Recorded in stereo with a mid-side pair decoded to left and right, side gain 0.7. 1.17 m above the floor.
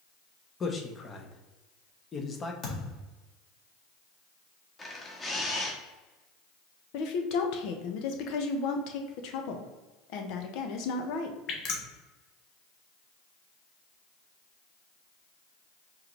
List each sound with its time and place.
0.6 s a man speaking: 25° left, 1.0 m
2.6 s a thud: 35° left, 2.0 m
4.8 s a camera shutter: 15° left, 1.3 m
6.9 s a woman speaking: 65° left, 0.9 m
11.5 s dripping: 55° left, 1.2 m